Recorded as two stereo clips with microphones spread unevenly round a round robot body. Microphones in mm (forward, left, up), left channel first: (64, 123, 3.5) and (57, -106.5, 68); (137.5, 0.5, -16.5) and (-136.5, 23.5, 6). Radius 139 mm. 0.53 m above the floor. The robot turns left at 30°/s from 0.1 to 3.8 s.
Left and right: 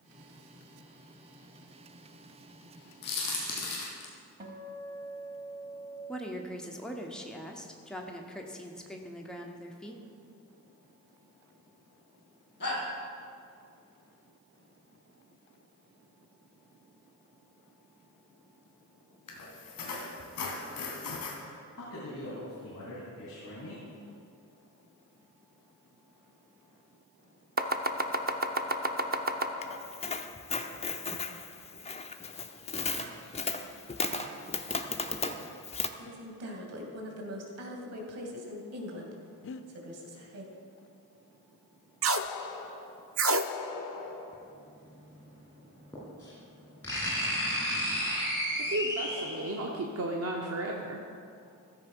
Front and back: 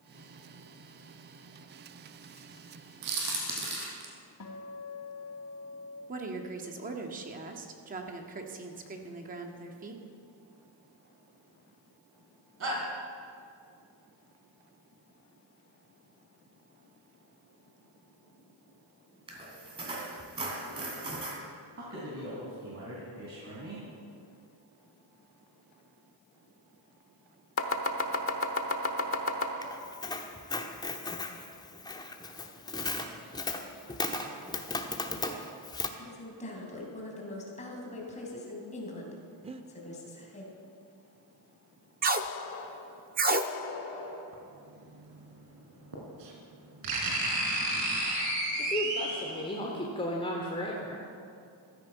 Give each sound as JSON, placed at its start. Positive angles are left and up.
{"t": 3.0, "sound": "a crack", "azimuth_deg": 145, "distance_m": 3.5}
{"t": 4.4, "sound": "a guitar", "azimuth_deg": -40, "distance_m": 1.6}
{"t": 6.1, "sound": "a woman speaking", "azimuth_deg": 140, "distance_m": 1.2}
{"t": 12.6, "sound": "a shout", "azimuth_deg": 135, "distance_m": 4.0}
{"t": 19.3, "sound": "a squeak", "azimuth_deg": 105, "distance_m": 2.5}
{"t": 21.8, "sound": "a man speaking", "azimuth_deg": 130, "distance_m": 3.5}
{"t": 27.6, "sound": "chopping", "azimuth_deg": -35, "distance_m": 1.0}
{"t": 29.6, "sound": "a squeak", "azimuth_deg": 60, "distance_m": 0.9}
{"t": 36.0, "sound": "a woman speaking", "azimuth_deg": -70, "distance_m": 3.0}
{"t": 39.4, "sound": "breathing", "azimuth_deg": 105, "distance_m": 0.7}
{"t": 42.0, "sound": "tape being pulled", "azimuth_deg": -130, "distance_m": 0.6}
{"t": 44.3, "sound": "writing", "azimuth_deg": 170, "distance_m": 3.0}
{"t": 48.6, "sound": "a woman speaking", "azimuth_deg": -70, "distance_m": 1.2}